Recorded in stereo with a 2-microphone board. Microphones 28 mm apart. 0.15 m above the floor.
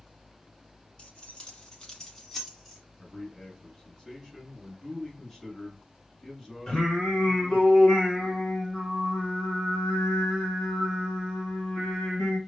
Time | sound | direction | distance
1.0 | keys jangling | 40° left (ahead or behind) | 1.1 m
3.0 | a man speaking | 20° left (ahead or behind) | 1.3 m
6.7 | singing | 25° left (ahead or behind) | 1.9 m